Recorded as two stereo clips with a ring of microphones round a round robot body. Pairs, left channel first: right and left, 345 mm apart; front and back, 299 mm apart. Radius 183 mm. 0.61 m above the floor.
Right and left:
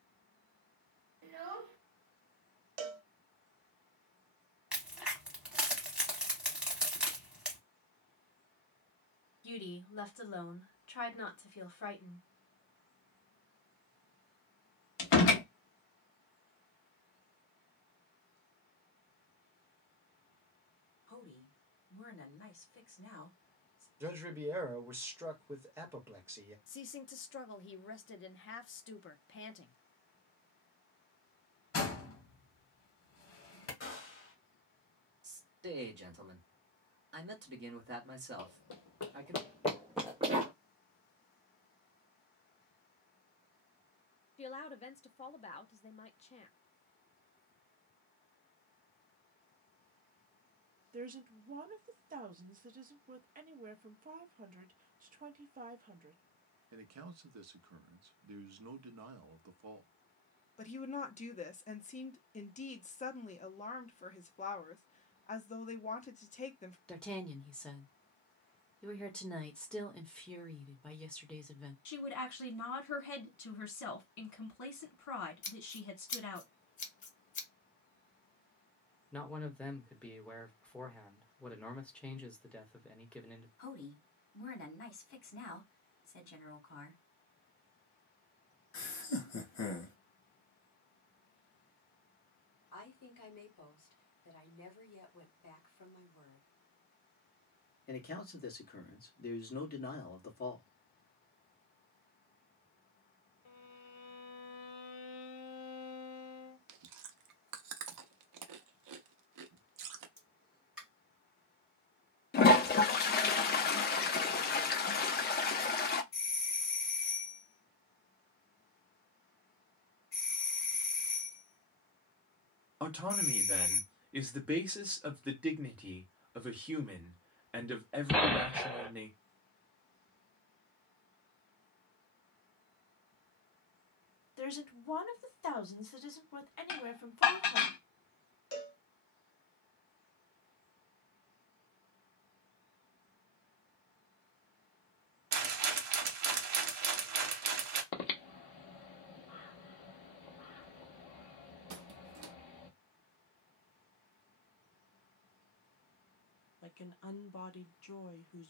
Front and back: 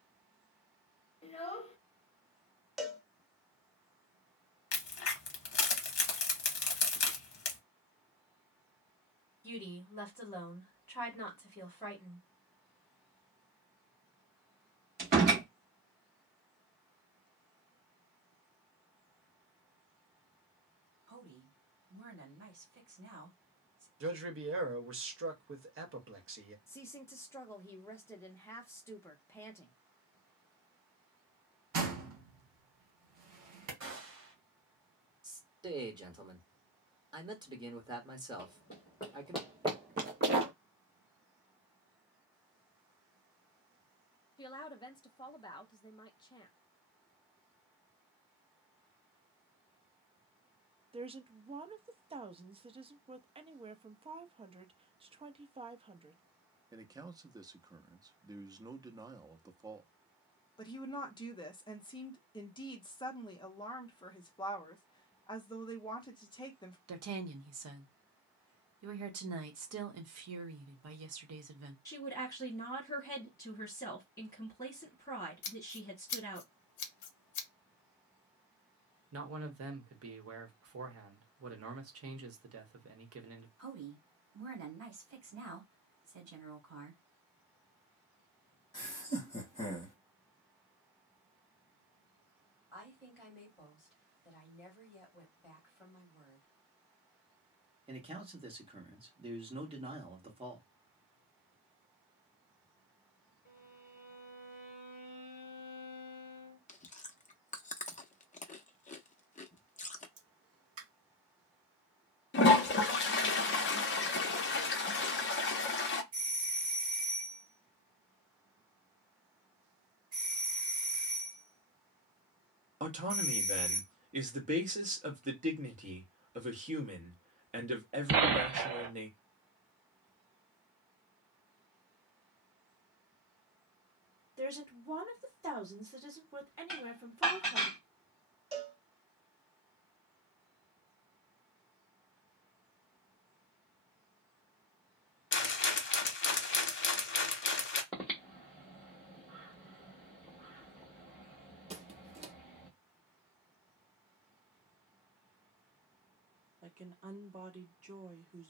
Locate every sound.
1.2 s a child speaking: 70° left, 0.8 m
2.8 s a cowbell: 90° left, 0.7 m
4.7 s a crack: 5° left, 0.5 m
9.4 s a woman speaking: 80° right, 1.5 m
15.0 s a door slam: 115° right, 0.9 m
21.1 s a woman speaking: 135° right, 1.7 m
24.0 s a man speaking: 170° left, 1.1 m
26.7 s a woman speaking: 75° right, 0.6 m
31.7 s a door slam: 140° right, 1.5 m
33.8 s a gunshot: 135° right, 1.6 m
35.2 s a man speaking: 115° left, 1.3 m
38.4 s running footsteps: 65° right, 1.1 m; by 40.5 s 145° left, 0.8 m
44.4 s a woman speaking: 50° right, 0.5 m
50.9 s a woman speaking: 130° left, 0.6 m
56.7 s a man speaking: 105° left, 0.7 m
60.6 s a woman speaking: 55° right, 0.6 m
66.9 s a woman speaking: 175° right, 1.0 m
71.8 s a woman speaking: 75° right, 1.8 m
75.4 s scissors: 20° right, 0.6 m
79.1 s a man speaking: 175° right, 1.0 m
83.6 s a woman speaking: 140° right, 1.6 m
88.7 s laughter: 75° right, 1.8 m
92.7 s a woman speaking: 90° right, 1.6 m
97.9 s a man speaking: 125° right, 1.3 m
103.5 s a violin: 65° right, 0.7 m
106.7 s chewing: 65° left, 0.6 m
110.2 s a pop: 175° left, 1.1 m
112.3 s a toilet flushing: 35° right, 0.6 m
116.1 s a doorbell: 135° right, 2 m
122.8 s a man speaking: 170° left, 1.1 m
128.1 s a gunshot: straight behind, 0.9 m
134.4 s a woman speaking: 100° right, 1.2 m
136.7 s dishes clattering: 90° right, 1.0 m
138.5 s a cowbell: 115° right, 1.7 m
145.3 s a rattle: 50° left, 0.7 m
147.9 s breathing: 85° right, 0.9 m
151.7 s a squeak: 115° left, 0.9 m
156.6 s a woman speaking: 120° right, 1.1 m